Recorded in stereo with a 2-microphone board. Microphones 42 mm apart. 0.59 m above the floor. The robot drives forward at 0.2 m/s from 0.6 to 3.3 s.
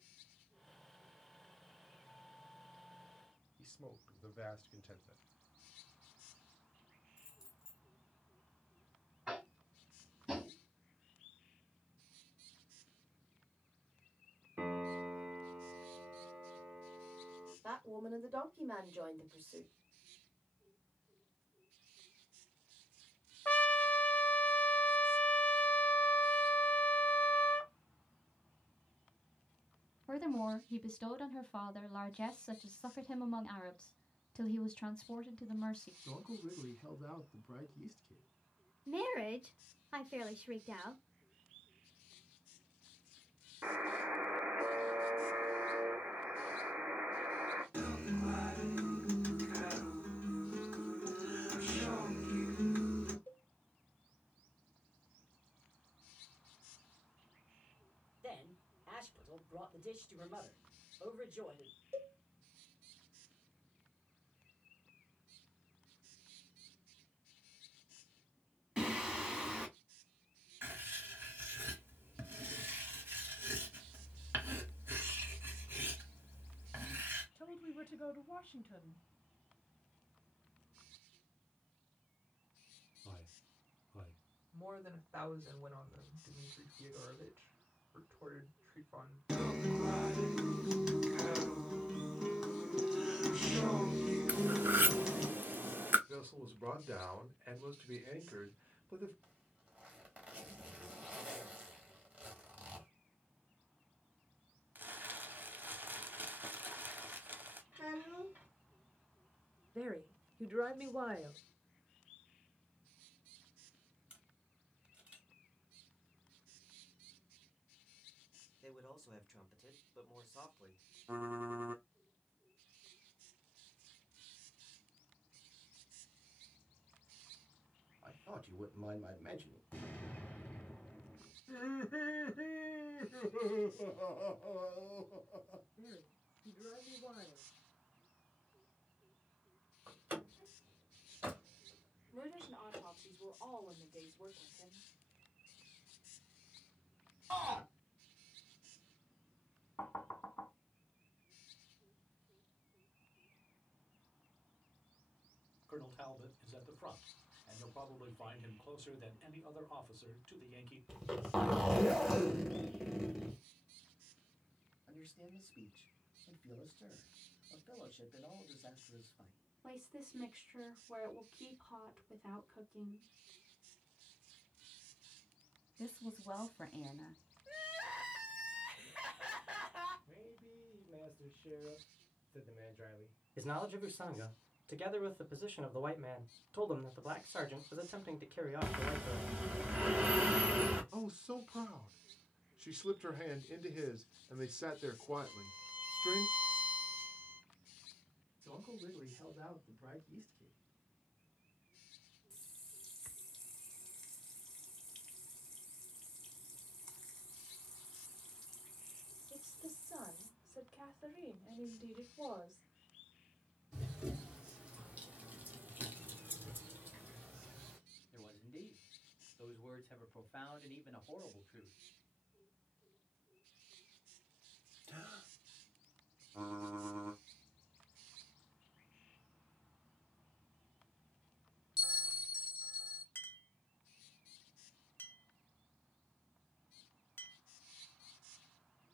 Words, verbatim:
He smoked with a vast contentment. That woman and the donkey man joined the pursuit. Furthermore, he bestowed on her father largesse such as succoured him among Arabs, till he was transported to the Mersey. So Uncle Wiggily held out the bright yeast cake. Marriage? I fairly shrieked out. Then, Ashputtel brought the dish to her mother, overjoyed. Told we were to go to Washington. Aye, aye. More than a thousand went on them, Dmitri Fyodorovich retorted Trifon. The vessel was brought down and was to be anchored, but the Honey? Very. You drive me wild. They would also have trumpeted, but more softly. I thought you wouldn't mind my mentioning. Mary, you drive me wild. Murders and autopsies were all in the day's work with him. Oh! Colonel Talbot is at the front, and you'll probably find him closer than any other officer to the Yankee. Understand the speech and feel a stir of fellowship in all disastrous fight. Place this mixture where it will keep hot without cooking. This was well for Anna. Maybe, Master Sheriff, said the man dryly. His knowledge of Usanga, together with the position of the white man, told him that the black sergeant was attempting to carry off the white girl. Oh, so proud. She slipped her hand into his, and they sat there quietly. Strength. So Uncle Wiggily held out the bright yeast cake. It's the sun, said Catherine, and indeed it was. It was indeed. Those words have a profound and even a horrible truth. uh.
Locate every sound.
3.6 s a man speaking: 20° left (ahead or behind), 0.7 m
7.2 s keys jangling: 10° right (ahead or behind), 1.9 m
9.3 s tapping: 25° right (ahead or behind), 1.2 m
14.6 s a piano: 65° right (ahead or behind), 0.9 m
17.6 s a woman speaking: 55° right (ahead or behind), 1.8 m
23.4 s a trumpet: 45° left (ahead or behind), 0.5 m
30.1 s a woman speaking: 20° left (ahead or behind), 0.6 m
36.0 s a man speaking: centre (ahead or behind), 0.8 m
38.9 s a woman speaking: 25° right (ahead or behind), 0.7 m
43.6 s a buzzer: 75° right (ahead or behind), 1.4 m
47.7 s a guitar: 55° right (ahead or behind), 2 m
53.3 s a cowbell: 45° left (ahead or behind), 0.5 m
58.2 s a man speaking: 25° right (ahead or behind), 1.8 m
61.9 s a cowbell: 75° right (ahead or behind), 0.7 m
68.8 s singing: 30° right (ahead or behind), 1.3 m
70.6 s writing: 65° right (ahead or behind), 1.0 m
77.3 s a woman speaking: 20° left (ahead or behind), 0.7 m
83.0 s a man speaking: 30° left (ahead or behind), 1.4 m
84.5 s a woman speaking: 65° right (ahead or behind), 2 m
89.3 s a guitar: 15° right (ahead or behind), 1.0 m
94.3 s cutlery clinking: 55° right (ahead or behind), 0.6 m
96.1 s a man speaking: 45° right (ahead or behind), 1.4 m
99.2 s a zipper: 40° right (ahead or behind), 1.1 m
104.8 s crumpling: 50° right (ahead or behind), 0.6 m
107.7 s a child speaking: 40° right (ahead or behind), 1.4 m
109.8 s a woman speaking: 20° right (ahead or behind), 0.5 m
114.1 s a camera shutter: 25° right (ahead or behind), 1.7 m
118.6 s a man speaking: centre (ahead or behind), 1.2 m
121.1 s typing on a keyboard: 55° right (ahead or behind), 0.5 m
128.0 s a man speaking: 40° right (ahead or behind), 1.4 m
129.7 s an explosion: 35° left (ahead or behind), 1.4 m
131.5 s laughter: 35° left (ahead or behind), 0.9 m
135.8 s a woman speaking: 45° left (ahead or behind), 1.1 m
139.9 s a door slam: 55° right (ahead or behind), 1.8 m
142.1 s a woman speaking: 5° right (ahead or behind), 1.9 m
147.3 s a shout: 55° right (ahead or behind), 2 m
149.8 s knocking: 55° left (ahead or behind), 0.6 m
155.7 s a man speaking: 5° left (ahead or behind), 1.6 m
160.9 s a zipper: 5° right (ahead or behind), 1.0 m
164.9 s a man speaking: 20° left (ahead or behind), 1.2 m
169.6 s a woman speaking: 10° right (ahead or behind), 1.6 m
175.8 s a woman speaking: 20° left (ahead or behind), 0.7 m
177.5 s crying: 25° right (ahead or behind), 0.8 m
180.1 s a man speaking: 40° right (ahead or behind), 1.0 m
183.4 s a man speaking: 50° right (ahead or behind), 0.9 m
188.6 s breathing: 40° right (ahead or behind), 1.0 m
190.9 s a man speaking: 20° right (ahead or behind), 0.7 m
195.3 s a violin: 55° right (ahead or behind), 1.5 m
198.4 s a man speaking: 65° right (ahead or behind), 1.9 m
202.3 s a running tap: 15° left (ahead or behind), 0.7 m
209.3 s a woman speaking: 5° right (ahead or behind), 2.0 m
213.7 s running footsteps: 15° right (ahead or behind), 1.8 m; by 217.8 s 35° right (ahead or behind), 1.4 m
218.1 s a man speaking: 20° left (ahead or behind), 1.3 m
224.8 s a gasp: 65° right (ahead or behind), 2.0 m
226.3 s typing on a keyboard: 75° right (ahead or behind), 0.7 m
231.8 s a bell: 15° right (ahead or behind), 0.9 m
233.2 s a clink: 60° left (ahead or behind), 0.5 m